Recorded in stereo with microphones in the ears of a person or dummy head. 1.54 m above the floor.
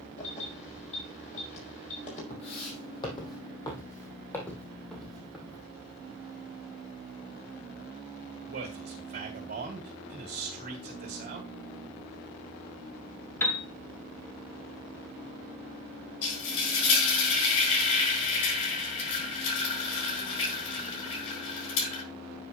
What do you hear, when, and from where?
0.2 s keys jangling: 40° left (ahead or behind), 5 m
2.3 s footsteps: 35° left (ahead or behind), 3.5 m; by 5.7 s 5° right (ahead or behind), 3.5 m
8.4 s a man speaking: 50° right (ahead or behind), 2.5 m
13.4 s a piano: 15° left (ahead or behind), 2 m
16.2 s frying: 35° left (ahead or behind), 6 m